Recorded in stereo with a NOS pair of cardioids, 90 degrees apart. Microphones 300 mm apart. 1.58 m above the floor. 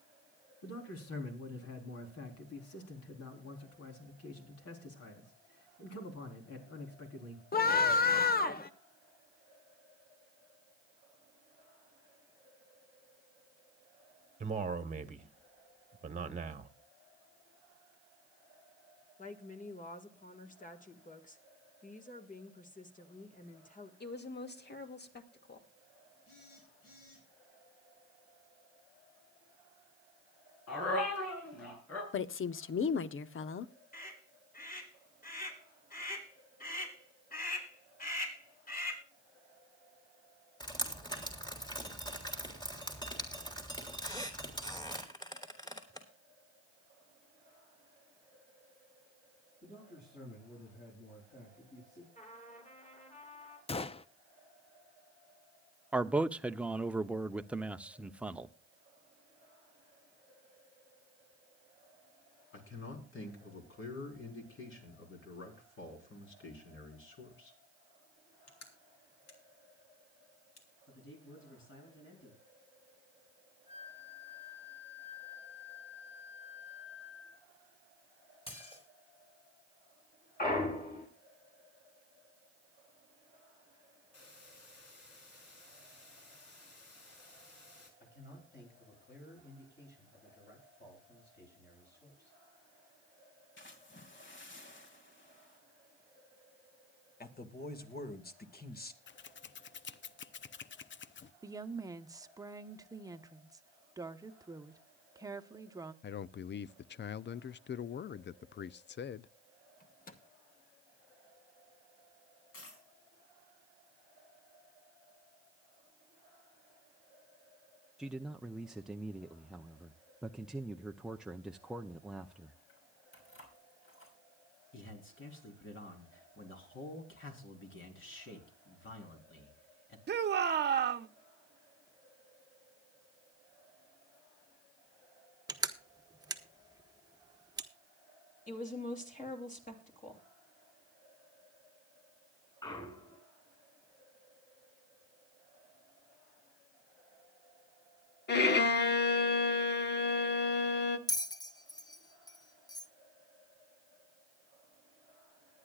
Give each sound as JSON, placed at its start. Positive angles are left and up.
{"t": 0.6, "sound": "a man speaking", "azimuth_deg": 60, "distance_m": 4.0}
{"t": 7.5, "sound": "a scream", "azimuth_deg": 35, "distance_m": 1.4}
{"t": 14.4, "sound": "a man speaking", "azimuth_deg": -25, "distance_m": 1.4}
{"t": 19.2, "sound": "a woman speaking", "azimuth_deg": 30, "distance_m": 1.9}
{"t": 24.0, "sound": "a woman speaking", "azimuth_deg": 35, "distance_m": 2.5}
{"t": 26.3, "sound": "a phone buzzing", "azimuth_deg": 60, "distance_m": 7.0}
{"t": 30.7, "sound": "a dog barking", "azimuth_deg": 65, "distance_m": 7.0}
{"t": 32.1, "sound": "a woman speaking", "azimuth_deg": 45, "distance_m": 0.9}
{"t": 33.9, "sound": "a scream", "azimuth_deg": 30, "distance_m": 7.0}
{"t": 40.6, "sound": "dripping", "azimuth_deg": 15, "distance_m": 3.5}
{"t": 44.0, "sound": "a squeak", "azimuth_deg": 15, "distance_m": 3.0}
{"t": 49.6, "sound": "a man speaking", "azimuth_deg": 40, "distance_m": 9.0}
{"t": 52.1, "sound": "a trumpet", "azimuth_deg": 25, "distance_m": 6.5}
{"t": 53.7, "sound": "a gunshot", "azimuth_deg": 20, "distance_m": 0.6}
{"t": 55.9, "sound": "a man speaking", "azimuth_deg": -5, "distance_m": 0.8}
{"t": 62.5, "sound": "a man speaking", "azimuth_deg": 45, "distance_m": 4.5}
{"t": 68.5, "sound": "crushing", "azimuth_deg": 65, "distance_m": 3.0}
{"t": 70.9, "sound": "a man speaking", "azimuth_deg": 45, "distance_m": 8.5}
{"t": 73.7, "sound": "a flute", "azimuth_deg": 20, "distance_m": 5.0}
{"t": 78.5, "sound": "dishes clattering", "azimuth_deg": 20, "distance_m": 5.0}
{"t": 80.4, "sound": "a clunk", "azimuth_deg": 30, "distance_m": 5.0}
{"t": 84.1, "sound": "a hiss", "azimuth_deg": 65, "distance_m": 5.0}
{"t": 88.0, "sound": "a man speaking", "azimuth_deg": 40, "distance_m": 9.5}
{"t": 93.6, "sound": "a splash", "azimuth_deg": 40, "distance_m": 2.5}
{"t": 97.2, "sound": "a man speaking", "azimuth_deg": 35, "distance_m": 2.0}
{"t": 99.1, "sound": "scissors", "azimuth_deg": 45, "distance_m": 0.7}
{"t": 101.4, "sound": "a woman speaking", "azimuth_deg": -10, "distance_m": 1.1}
{"t": 106.0, "sound": "a man speaking", "azimuth_deg": 40, "distance_m": 0.5}
{"t": 109.8, "sound": "a microwave", "azimuth_deg": 30, "distance_m": 1.3}
{"t": 112.5, "sound": "a dropped coin", "azimuth_deg": 50, "distance_m": 5.5}
{"t": 118.0, "sound": "a man speaking", "azimuth_deg": 0, "distance_m": 0.6}
{"t": 122.7, "sound": "keys jangling", "azimuth_deg": 45, "distance_m": 6.0}
{"t": 124.7, "sound": "a man speaking", "azimuth_deg": 45, "distance_m": 4.0}
{"t": 130.1, "sound": "a shout", "azimuth_deg": -40, "distance_m": 1.0}
{"t": 135.5, "sound": "crushing", "azimuth_deg": -15, "distance_m": 1.4}
{"t": 138.5, "sound": "a woman speaking", "azimuth_deg": 25, "distance_m": 3.0}
{"t": 142.6, "sound": "a clunk", "azimuth_deg": 20, "distance_m": 10.0}
{"t": 148.3, "sound": "a violin", "azimuth_deg": 35, "distance_m": 1.3}
{"t": 151.1, "sound": "a bell", "azimuth_deg": 15, "distance_m": 0.7}